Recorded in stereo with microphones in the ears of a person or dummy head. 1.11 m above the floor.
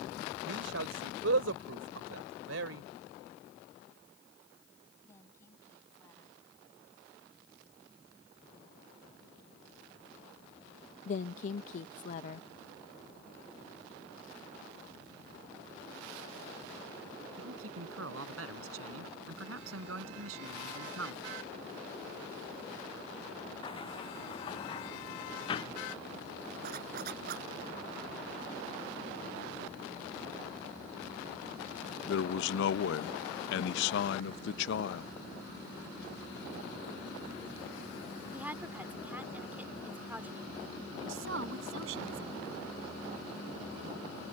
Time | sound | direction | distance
0.5 | a man speaking | 75° right (ahead or behind) | ?
5.0 | a woman speaking | 15° left (ahead or behind) | ?
11.1 | a woman speaking | 45° left (ahead or behind) | ?
17.4 | a man speaking | 85° right | ?
23.6 | a sliding door | 30° left (ahead or behind) | ?
26.6 | a zipper | 60° right (ahead or behind) | ?
32.1 | a man speaking | 70° left (ahead or behind) | ?
38.3 | a woman speaking | 10° right (ahead or behind) | ?
41.0 | a woman speaking | 85° right | ?